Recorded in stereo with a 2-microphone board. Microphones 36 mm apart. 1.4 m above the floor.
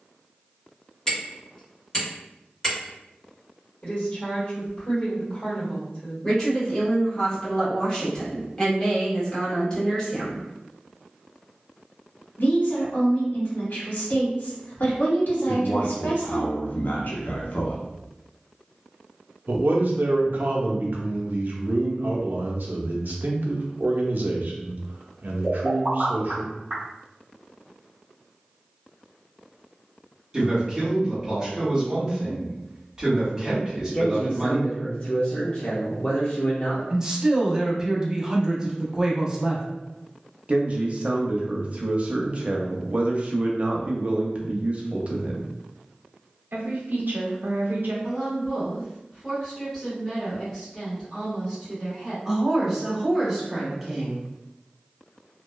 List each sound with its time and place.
1.1 s hammering: 20° left (ahead or behind), 1.6 m
3.8 s a woman speaking: 35° left (ahead or behind), 1.4 m
6.2 s a woman speaking: 20° left (ahead or behind), 1.1 m
12.4 s a woman speaking: 70° left (ahead or behind), 1.1 m
15.5 s a man speaking: 65° left (ahead or behind), 0.5 m
19.5 s a man speaking: 65° right (ahead or behind), 0.6 m
25.4 s a pop: 15° right (ahead or behind), 1.5 m
30.3 s a man speaking: 20° right (ahead or behind), 1.5 m
33.9 s a man speaking: 40° left (ahead or behind), 0.5 m
36.9 s a man speaking: 20° right (ahead or behind), 0.6 m
40.5 s a man speaking: 40° right (ahead or behind), 0.5 m
46.5 s a woman speaking: 70° right (ahead or behind), 0.8 m
48.0 s a woman speaking: 15° left (ahead or behind), 1.4 m
52.2 s a woman speaking: 5° right (ahead or behind), 1.1 m